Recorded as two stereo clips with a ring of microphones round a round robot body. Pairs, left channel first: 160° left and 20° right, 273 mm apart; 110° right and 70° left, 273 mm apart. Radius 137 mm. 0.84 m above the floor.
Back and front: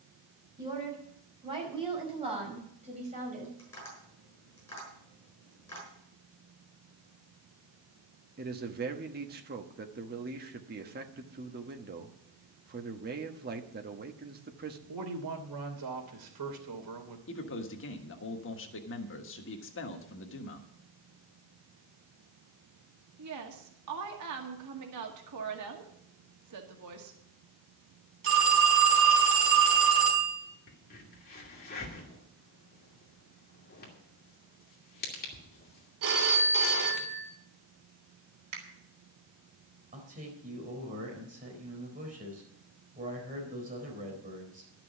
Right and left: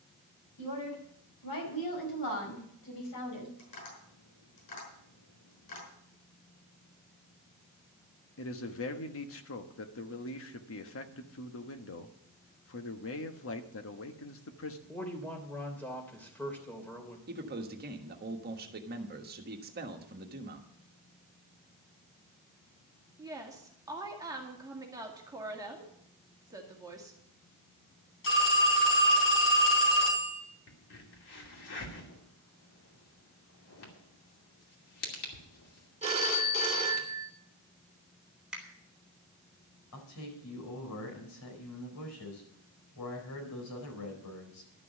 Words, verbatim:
He ordered, "Right wheel into line," to be sounded. It is a very neat stroke that the release should be effected through the window, for the ray of light that awakens the prisoner. forty-one runs off his first over. He proposed again that all Bolshevik members should be expelled from the Duma. "Yes, I am coming out, Coronel," said the voice. "I'll take you over and set you in the bushes, where I heard those other redbirds.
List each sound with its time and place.
0.6 s a woman speaking: 100° right, 6 m; by 3.5 s 85° right, 5 m
3.6 s tapping: 120° right, 6 m
8.4 s a man speaking: 75° right, 1.3 m
14.9 s a man speaking: 30° right, 3 m
17.3 s a man speaking: 120° left, 1.4 m
23.2 s a woman speaking: 10° right, 2.0 m
28.2 s a phone ringing: 70° right, 4.5 m
30.7 s a crack: 145° right, 2.5 m
36.0 s a phone ringing: straight ahead, 2.0 m
38.5 s a finger snap: 20° right, 3.5 m
39.9 s a man speaking: 85° right, 4.5 m